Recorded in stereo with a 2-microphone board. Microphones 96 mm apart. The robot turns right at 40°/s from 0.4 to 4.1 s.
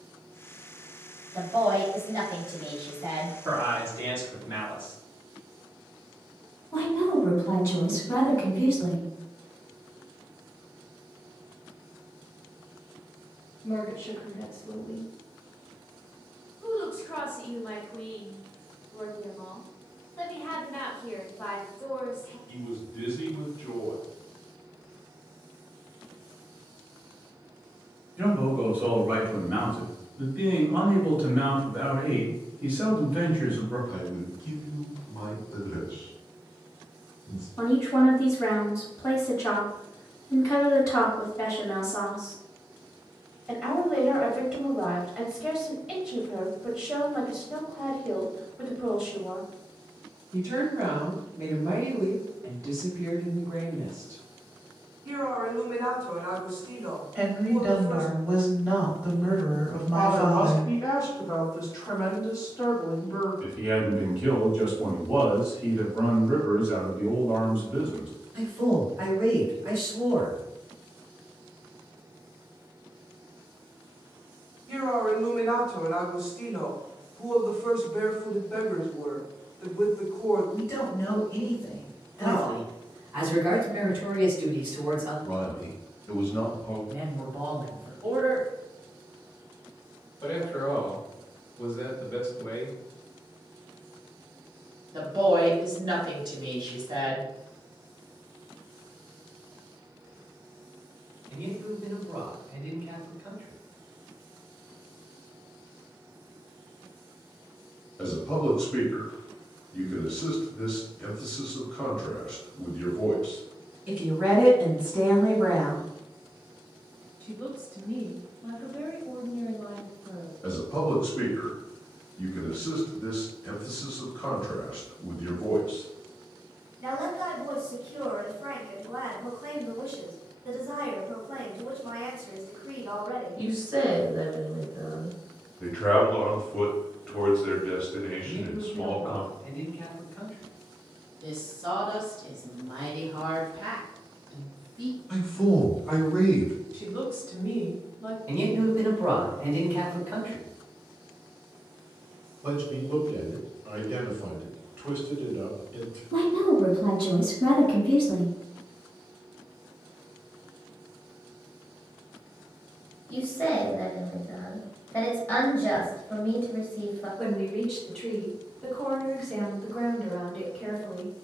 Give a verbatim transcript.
The boy is nothing to me, she said. Her eyes danced with malice. Why no, replied Joyce, rather confusedly. Margaret shook her head slowly. Who looks cross at you, my queen? Lord Guillemot. Let me have him out here by Thor's head. He was dizzy with joy. Young Bogo's all right when mounted, but being unable to mount without aid, he seldom ventures abroad. I will give you my address. On each one of these rounds, place a chop and cover the top with bechamel sauce. An hour later, our victim arrived, and scarce an inch of her, but shone like a snow-clad hill with the pearls she wore. He turned round, made a mighty leap, and disappeared in the grey mist. Here are Illuminato and Agostino. Henry Dunbar was not the murderer of my father. Father must be asked about this tremendous, startling birth. If he hadn't been killed just when he was, he'd have run Rivers out of the old arms business. I fooled, I raved, I swore. Here are Illuminato and Agostino, who of the first barefooted beggars were, that with the cord... We don't know anything. Nothing. As regards meritorious duties towards others. Riley, it was not Pope. Men were bawling for order. But after all, was that the best way? The boy is nothing to me, she said. And yet you have been abroad and in Catholic country. As a public speaker, you can assist this emphasis of contrast with your voice. If you read it in Stanley Brown. She looks to me like a very ordinary line of prose. As a public speaker, you can assist this emphasis of contrast with your voice. Now let thy voice secure and frank and glad proclaim the wishes, the desire proclaim to which my answer is decreed already. You say that it is done. They travel on foot towards their destination in small company. And in Catholic country. This sawdust is mighty hard packed. And feet. I fool, I rave. She looks to me like... And yet you have been abroad and in Catholic country. Fletchby looked at it, identified it, twisted it up, and... Why no, replied Joyce, rather confusedly. You say that it is done. That it's unjust for me to receive... When we reached the tree, the coroner examined the ground around it carefully.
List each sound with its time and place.
1.3 s a woman speaking: 155° right, 1.6 m; by 3.4 s 70° right, 1.6 m
3.5 s a man speaking: 40° right (ahead or behind), 1.9 m; by 5.0 s 25° right (ahead or behind), 1.9 m
6.7 s a woman speaking: 30° left (ahead or behind), 1.2 m
13.6 s a woman speaking: 30° left (ahead or behind), 1.2 m
16.6 s a woman speaking: 20° left (ahead or behind), 1.2 m
22.5 s a man speaking: 30° left (ahead or behind), 1.2 m
28.2 s a man speaking: 20° right (ahead or behind), 0.9 m
33.9 s a man speaking: 30° left (ahead or behind), 1.2 m
37.6 s a woman speaking: 35° left (ahead or behind), 1.3 m
43.5 s a woman speaking: 10° right (ahead or behind), 1.0 m
50.3 s a woman speaking: 35° right (ahead or behind), 1.7 m
55.0 s a woman speaking: 35° right (ahead or behind), 1.9 m
57.1 s a woman speaking: 15° right (ahead or behind), 1.0 m
59.9 s a woman speaking: 35° left (ahead or behind), 1.4 m
63.4 s a man speaking: 10° right (ahead or behind), 1.2 m
68.3 s a man speaking: 25° right (ahead or behind), 1.9 m
74.7 s a woman speaking: 10° right (ahead or behind), 1.2 m
80.5 s a man speaking: 30° left (ahead or behind), 1.0 m
82.2 s a man speaking: 20° right (ahead or behind), 1.5 m
85.2 s a man speaking: 25° left (ahead or behind), 1.1 m
86.9 s a man speaking: 25° right (ahead or behind), 1.2 m
90.2 s a man speaking: 30° left (ahead or behind), 1.0 m
94.9 s a woman speaking: 50° right (ahead or behind), 1.5 m
101.3 s a man speaking: 20° right (ahead or behind), 1.1 m
108.0 s a man speaking: 10° left (ahead or behind), 1.0 m
113.9 s a woman speaking: 15° right (ahead or behind), 1.8 m
117.2 s a woman speaking: 20° left (ahead or behind), 0.9 m
120.4 s a man speaking: 15° left (ahead or behind), 1.2 m
126.8 s a woman speaking: 25° right (ahead or behind), 1.8 m
133.4 s a woman speaking: 20° right (ahead or behind), 1.7 m
135.6 s a man speaking: 10° left (ahead or behind), 1.0 m
138.2 s a man speaking: 20° left (ahead or behind), 1.1 m
141.2 s a woman speaking: 50° right (ahead or behind), 1.8 m
145.1 s a man speaking: centre (ahead or behind), 1.4 m
146.7 s a woman speaking: 20° right (ahead or behind), 1.3 m
148.3 s a man speaking: 25° right (ahead or behind), 1.5 m
152.4 s a man speaking: 20° right (ahead or behind), 1.2 m
156.1 s a woman speaking: 55° right (ahead or behind), 1.7 m
163.1 s a woman speaking: 20° left (ahead or behind), 1.0 m
167.2 s a woman speaking: 5° left (ahead or behind), 1.4 m